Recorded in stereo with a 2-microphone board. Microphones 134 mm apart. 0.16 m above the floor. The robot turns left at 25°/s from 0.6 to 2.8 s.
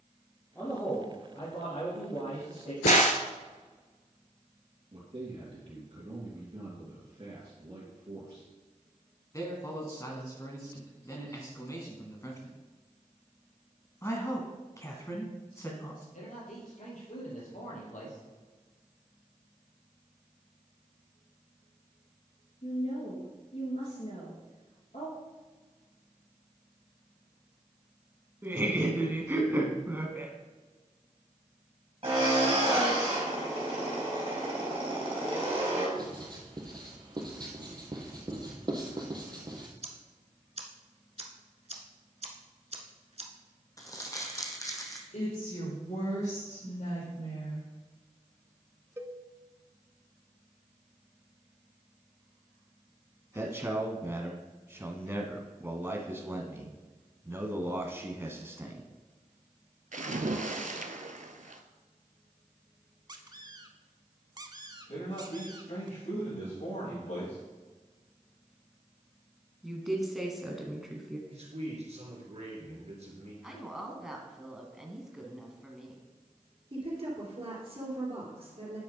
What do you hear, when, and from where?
0.6 s a man speaking: 155° left, 3 m; by 2.7 s 105° left, 3 m
2.8 s a crack: 65° left (ahead or behind), 0.8 m
4.9 s a man speaking: 40° right (ahead or behind), 3 m
9.3 s a man speaking: 25° left (ahead or behind), 1.5 m
14.0 s a man speaking: 20° left (ahead or behind), 1.5 m
16.1 s a man speaking: 70° left (ahead or behind), 3.5 m
22.6 s a woman speaking: 55° left (ahead or behind), 3 m
28.4 s laughter: 15° right (ahead or behind), 1.1 m
32.0 s a drill: 45° right (ahead or behind), 3.5 m
36.0 s writing: 30° right (ahead or behind), 1.8 m
39.8 s ticking: 55° right (ahead or behind), 1.1 m
43.8 s crumpling: 25° left (ahead or behind), 1.1 m
45.1 s a woman speaking: 60° left (ahead or behind), 4 m
49.0 s a cowbell: 20° right (ahead or behind), 0.5 m
53.4 s a man speaking: 20° right (ahead or behind), 1.1 m
59.9 s a splash: 75° right (ahead or behind), 0.7 m
63.1 s a squeak: 30° right (ahead or behind), 0.7 m
64.9 s a man speaking: 75° left (ahead or behind), 4 m
69.6 s a woman speaking: centre (ahead or behind), 1.5 m
71.3 s a man speaking: 55° right (ahead or behind), 3 m
73.4 s a woman speaking: 5° right (ahead or behind), 1.3 m
76.7 s a woman speaking: 50° right (ahead or behind), 3.5 m